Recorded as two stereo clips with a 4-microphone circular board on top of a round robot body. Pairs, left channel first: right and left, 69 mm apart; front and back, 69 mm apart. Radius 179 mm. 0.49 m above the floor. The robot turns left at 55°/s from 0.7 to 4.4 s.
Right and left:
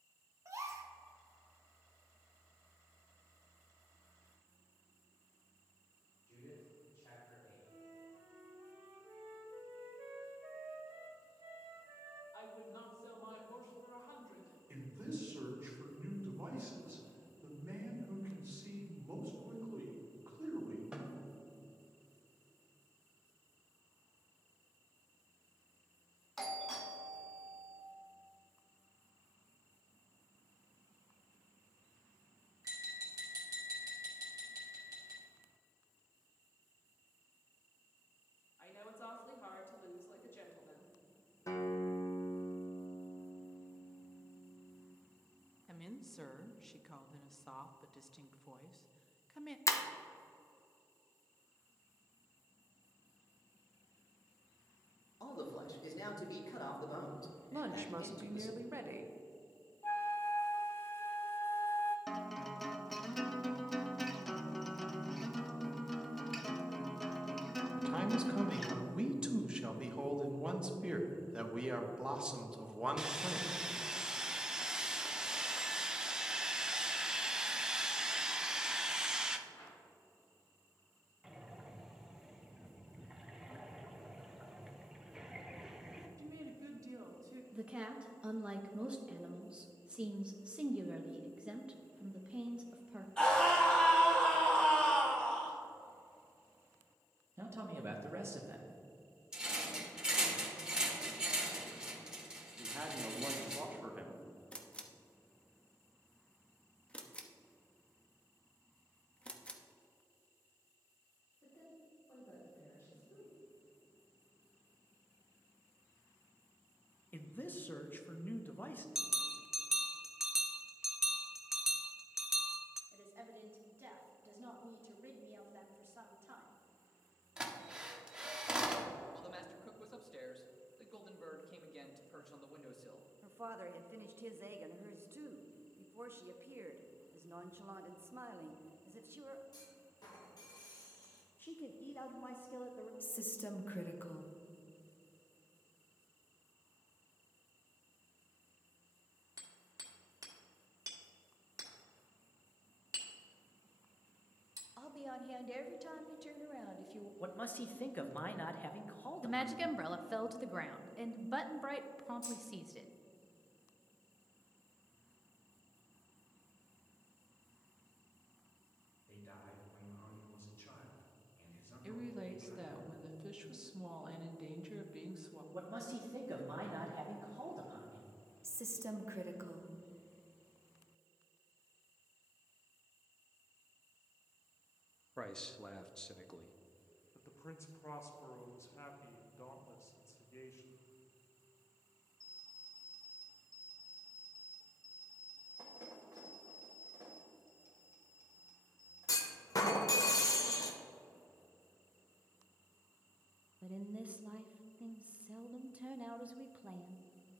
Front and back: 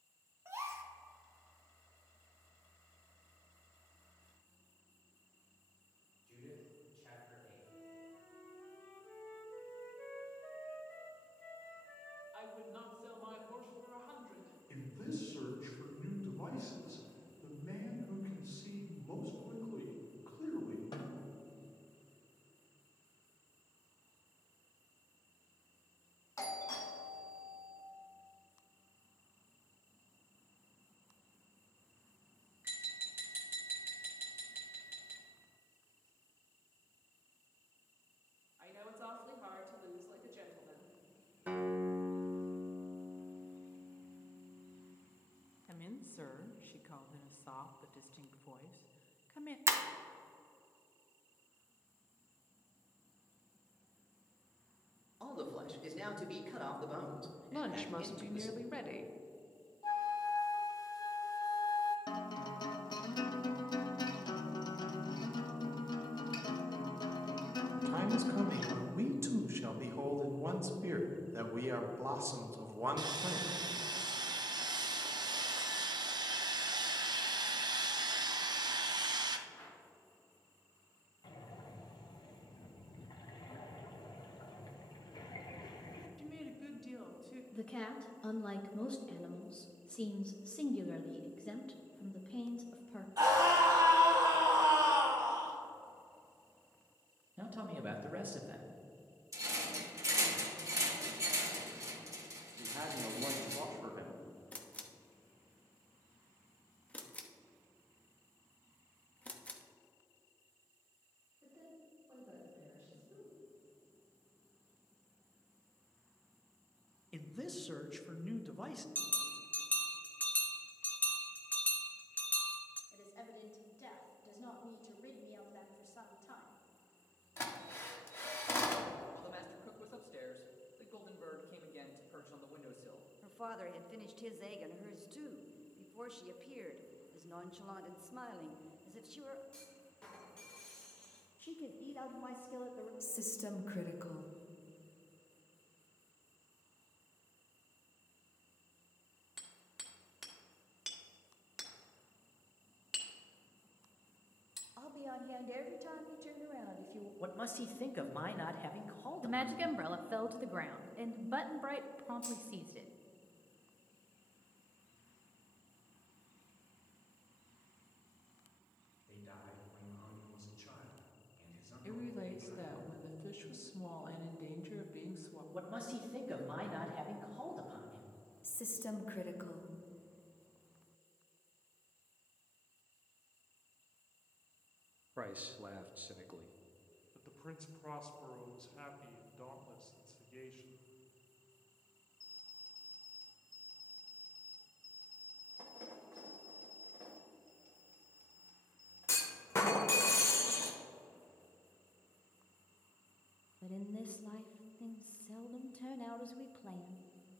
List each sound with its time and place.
0.5 s a gasp: 130° left, 1.1 m; by 0.9 s 120° left, 1.1 m
6.3 s a man speaking: 75° right, 2.5 m
7.6 s a flute: 65° left, 1.4 m
12.3 s a woman speaking: 105° right, 3 m
14.7 s a man speaking: 35° left, 3 m
20.9 s a snare drum: 15° left, 0.6 m
26.4 s a doorbell: straight ahead, 2.5 m
32.6 s tapping: 125° left, 1.5 m
38.6 s a woman speaking: 140° right, 1.7 m
41.5 s a guitar: 115° right, 1.0 m
45.7 s a woman speaking: 10° right, 0.7 m
49.7 s breaking glass: 130° right, 0.6 m
55.2 s a man speaking: 100° right, 1.4 m
57.5 s a woman speaking: 70° left, 0.9 m
59.8 s a flute: 30° right, 0.8 m
62.1 s a guitar: straight ahead, 0.6 m
67.8 s a man speaking: 160° left, 1.1 m
73.0 s sawing: 170° left, 0.5 m
79.5 s a whoosh: 55° right, 1.5 m
81.2 s breathing: 5° left, 0.8 m
86.2 s a woman speaking: 85° left, 1.5 m
87.5 s a woman speaking: 45° left, 0.9 m
93.2 s a scream: 165° right, 2.5 m
97.4 s a man speaking: 125° left, 1.1 m
99.3 s a rattle: 165° left, 2 m
102.6 s a woman speaking: 155° left, 1.2 m
104.5 s a camera shutter: 40° right, 1.2 m
111.4 s a woman speaking: 115° right, 3 m
117.1 s a man speaking: 85° right, 0.9 m
119.0 s a bell: 15° left, 1.0 m
122.9 s a woman speaking: 40° left, 1.4 m
127.4 s a drill: 20° left, 1.5 m
129.1 s a man speaking: 5° right, 1.2 m
133.2 s a woman speaking: 100° left, 0.8 m
139.5 s a clunk: 75° right, 1.7 m
141.4 s a woman speaking: 45° right, 0.8 m
143.0 s a woman speaking: 40° right, 1.0 m
149.4 s hammering: 95° left, 1.8 m
154.8 s a woman speaking: straight behind, 1.0 m
157.2 s a man speaking: 40° right, 0.8 m
159.2 s a woman speaking: straight behind, 0.7 m
162.2 s keys jangling: 75° right, 2.5 m
169.1 s a man speaking: 40° right, 2.5 m
171.8 s a woman speaking: 15° left, 1.0 m
175.5 s a man speaking: 115° left, 1.2 m
178.4 s a woman speaking: 55° left, 1.0 m
185.2 s a man speaking: 155° right, 0.7 m
187.2 s a man speaking: 70° right, 0.8 m
192.2 s an alarm clock: 130° left, 1.4 m
199.1 s a clunk: 55° right, 0.7 m
203.6 s a woman speaking: 45° left, 0.8 m